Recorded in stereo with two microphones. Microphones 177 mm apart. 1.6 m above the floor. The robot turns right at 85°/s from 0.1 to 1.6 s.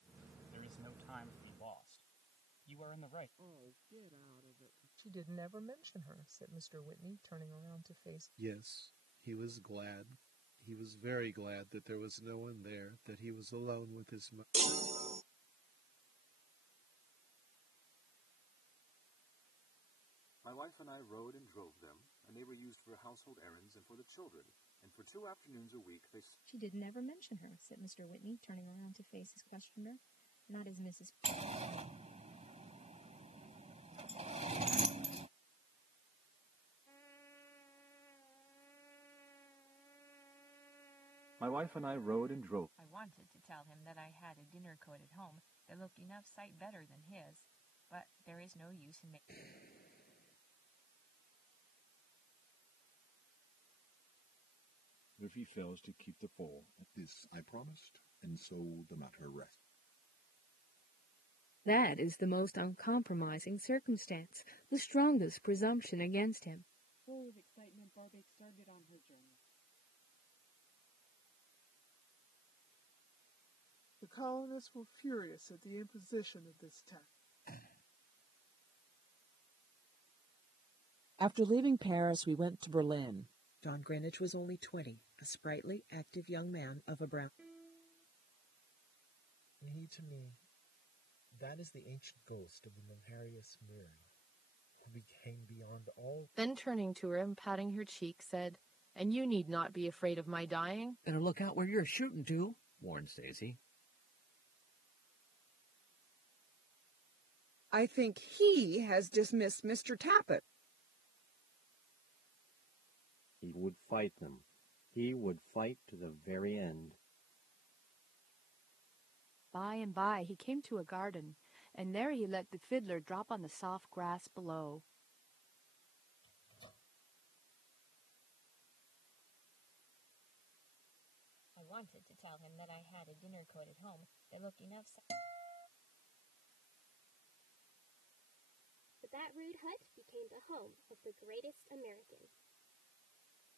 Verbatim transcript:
There is no time to be lost. You are in the right. Oh, get out of it. She did never mention her, said Mister Whitney, turning around to face... Yes, he was glad. He was very glad that there was no one there, that he was alone with his mother. My wife and I rode and drove them, and they were used for household errands and for the children, and for two afternoons a week they... She did never mention her, said Mister Whitney, turning around to face his questioner. Not as Missus My wife and I rode and drove. I wanted to tell him that I had a dinner coat at home that looked enough sight better than his, but there is no use in making... If he fails to keep the foal. This I promised, and so the matter rests. That is the most uncompromising circumstance, the strongest presumption against him. Full of excitement, Barbaik started on her journey. The colonists were furious at the imposition of this tax. After leaving Paris, we went to Berlin. John Greenwich was only twenty, a sprightly, active young man of a brown... He to me, that is the ancient ghost of the Milharius Miri, who became beyond all... Then turning to her and patting her cheek, said, "And you need not be afraid of my dying." "Better look out where you're shooting to," warned Stacy. "I think he has dismissed Mister Tappet." He would fight them. He would fight to the very end. By and by he came to a garden, and there he let the fiddler drop on the soft grass below. I wanted to tell him that I had a dinner coat at home that looked enough sight. But that rude hut became the home of the greatest American.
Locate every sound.
0.5 s a man speaking: 55° right; by 3.3 s 40° left
3.4 s a woman speaking: 35° right (ahead or behind)
5.0 s a woman speaking: 25° right (ahead or behind)
8.4 s a man speaking: 75° right (ahead or behind)
14.5 s a chime: 40° right (ahead or behind)
20.4 s a man speaking: 20° left (ahead or behind)
26.5 s a woman speaking: 50° left (ahead or behind)
31.2 s a sliding door: 45° right (ahead or behind)
36.9 s a trumpet: 15° left (ahead or behind)
41.4 s a man speaking: 10° right (ahead or behind)
42.8 s a woman speaking: 5° left (ahead or behind)
49.3 s a gunshot: 65° left (ahead or behind)
55.2 s a man speaking: 50° left (ahead or behind)
57.0 s a man speaking: 70° left (ahead or behind)
61.7 s a woman speaking: 60° left (ahead or behind)
67.1 s a woman speaking: 50° left (ahead or behind)
74.0 s a woman speaking: 25° left (ahead or behind)
77.5 s a gunshot: 65° left (ahead or behind)
81.2 s a woman speaking: 25° right (ahead or behind)
83.6 s a woman speaking: 80° left
87.4 s a piano: 5° right (ahead or behind)
89.6 s a man speaking: 75° left (ahead or behind)
96.4 s a woman speaking: centre (ahead or behind)
101.1 s a man speaking: 60° left (ahead or behind)
107.7 s a woman speaking: 85° right
113.4 s a man speaking: 55° left (ahead or behind)
119.5 s a woman speaking: 5° right (ahead or behind)
126.2 s a microwave: 30° left (ahead or behind)
131.6 s a woman speaking: 35° left (ahead or behind)
135.1 s a guitar: 40° right (ahead or behind)
139.0 s a woman speaking: 55° right (ahead or behind)